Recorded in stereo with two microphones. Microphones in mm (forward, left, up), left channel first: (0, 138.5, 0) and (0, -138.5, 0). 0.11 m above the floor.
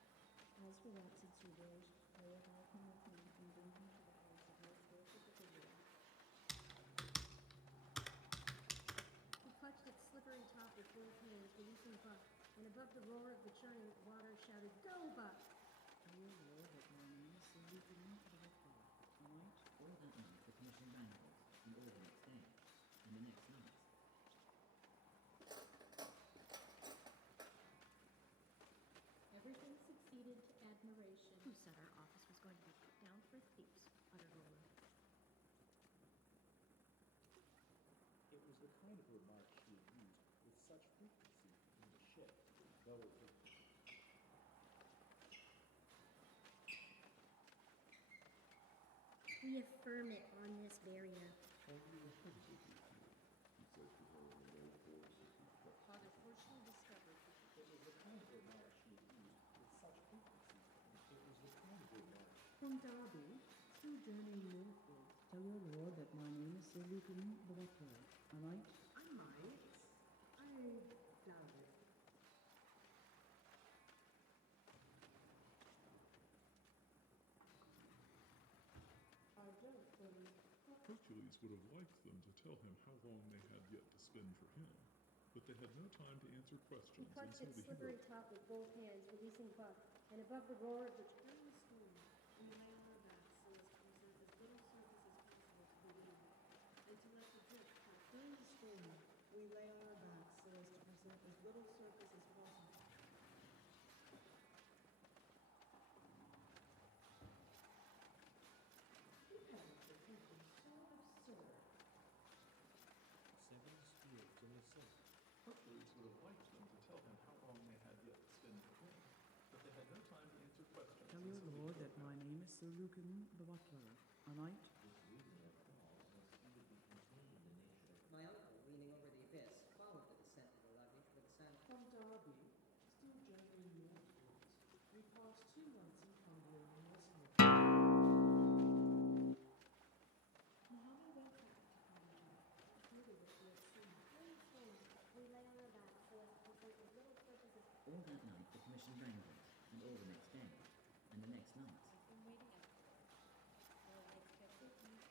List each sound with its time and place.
0.6 s a woman speaking: 25° left (ahead or behind), 1.5 m; by 5.9 s 20° left (ahead or behind), 4 m
6.5 s typing on a keyboard: centre (ahead or behind), 1.0 m
9.4 s a woman speaking: 15° left (ahead or behind), 1.7 m
16.0 s a woman speaking: 25° left (ahead or behind), 1.7 m
19.8 s a man speaking: 55° right (ahead or behind), 2.5 m
25.4 s cutlery clinking: 15° right (ahead or behind), 1.3 m
29.3 s a woman speaking: 20° right (ahead or behind), 2 m
31.4 s a woman speaking: 5° left (ahead or behind), 1.4 m
38.3 s a man speaking: 30° left (ahead or behind), 2.5 m
43.4 s a squeak: 70° right (ahead or behind), 5.5 m
49.4 s a woman speaking: 35° right (ahead or behind), 1.3 m
51.7 s a man speaking: 35° left (ahead or behind), 2.5 m
55.9 s a woman speaking: 10° left (ahead or behind), 2 m
57.6 s a man speaking: 25° left (ahead or behind), 7.5 m
61.1 s a man speaking: 35° left (ahead or behind), 4 m
62.6 s a woman speaking: 35° left (ahead or behind), 1.6 m
65.3 s a woman speaking: 15° left (ahead or behind), 1.6 m
68.9 s a woman speaking: 60° right (ahead or behind), 4.5 m
74.7 s a drawer: 80° right, 2.5 m
79.4 s a woman speaking: 15° left (ahead or behind), 8 m
80.9 s a man speaking: 30° left (ahead or behind), 1.3 m
87.0 s a woman speaking: 10° right (ahead or behind), 3 m
91.2 s a woman speaking: 50° left (ahead or behind), 3 m
98.1 s a woman speaking: 35° right (ahead or behind), 4.5 m
102.8 s a drawer: 25° left (ahead or behind), 3 m
109.2 s a woman speaking: 40° left (ahead or behind), 8.5 m
113.4 s a man speaking: 65° right (ahead or behind), 3 m
115.4 s a man speaking: centre (ahead or behind), 8.5 m
121.1 s a woman speaking: 10° right (ahead or behind), 1.2 m
124.8 s a man speaking: 35° left (ahead or behind), 6 m
128.1 s a man speaking: 40° left (ahead or behind), 5 m
131.7 s a woman speaking: 35° left (ahead or behind), 4.5 m
137.4 s a guitar: 75° left (ahead or behind), 0.5 m
140.7 s a woman speaking: 55° left (ahead or behind), 3 m
144.1 s a woman speaking: 5° left (ahead or behind), 8.5 m
147.9 s a man speaking: 40° right (ahead or behind), 2 m
151.9 s a woman speaking: 30° left (ahead or behind), 3 m